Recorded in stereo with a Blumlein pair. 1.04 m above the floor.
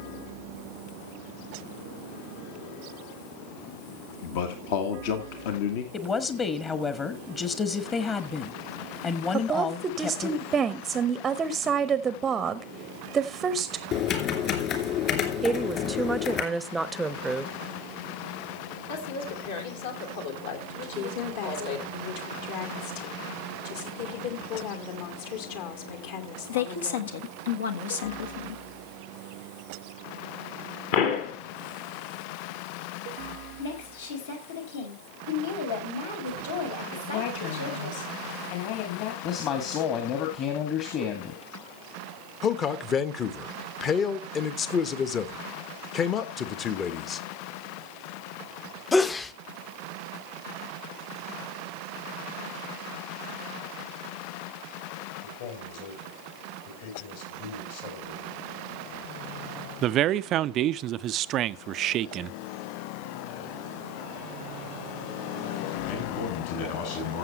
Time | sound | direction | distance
4.2 | a man speaking | 50° left | 1.5 m
5.9 | a woman speaking | 20° left | 1.4 m
9.3 | a woman speaking | 20° right | 0.9 m
13.9 | typing on a keyboard | 35° left | 3 m
15.4 | a woman speaking | 10° right | 0.8 m
18.9 | a woman speaking | 60° left | 3.5 m
20.8 | a woman speaking | 50° left | 2.5 m
26.5 | a woman speaking | 65° left | 1.5 m
30.9 | a pop | 50° left | 2.5 m
33.6 | a woman speaking | 65° left | 4 m
36.9 | a woman speaking | 45° left | 6.5 m
39.2 | a man speaking | 35° left | 2 m
42.4 | a man speaking | 25° left | 1.2 m
48.9 | a sneeze | 10° left | 0.9 m
55.2 | a man speaking | 55° left | 4.5 m
59.8 | a man speaking | 35° right | 0.5 m
65.9 | a man speaking | 55° left | 7.5 m